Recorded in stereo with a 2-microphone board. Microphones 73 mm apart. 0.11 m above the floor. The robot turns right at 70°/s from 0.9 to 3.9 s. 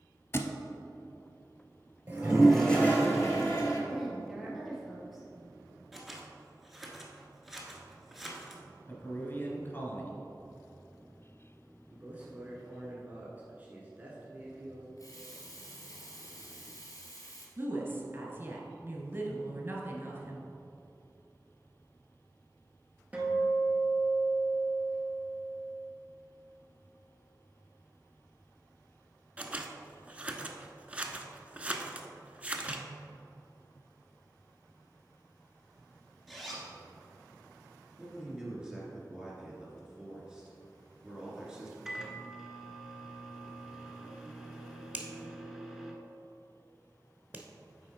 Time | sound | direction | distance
0.3 | a thud | 35° left (ahead or behind) | 0.7 m
2.1 | a toilet flushing | 30° right | 1.7 m
3.9 | a woman speaking | 5° right (ahead or behind) | 2.5 m
5.9 | scissors | 5° right (ahead or behind) | 1.1 m
8.9 | a man speaking | 30° left (ahead or behind) | 1.4 m
11.9 | a man speaking | 25° right (ahead or behind) | 1.4 m
15.0 | a running tap | 55° left (ahead or behind) | 1.5 m
17.6 | a woman speaking | 35° right (ahead or behind) | 1.5 m
23.1 | a guitar | 20° right (ahead or behind) | 1.5 m
29.4 | scissors | 20° right (ahead or behind) | 0.6 m
36.3 | a zipper | centre (ahead or behind) | 1.8 m
38.0 | a man speaking | 10° right (ahead or behind) | 1.9 m
41.9 | a microwave | 5° right (ahead or behind) | 1.1 m
44.9 | a finger snap | 25° right (ahead or behind) | 1.0 m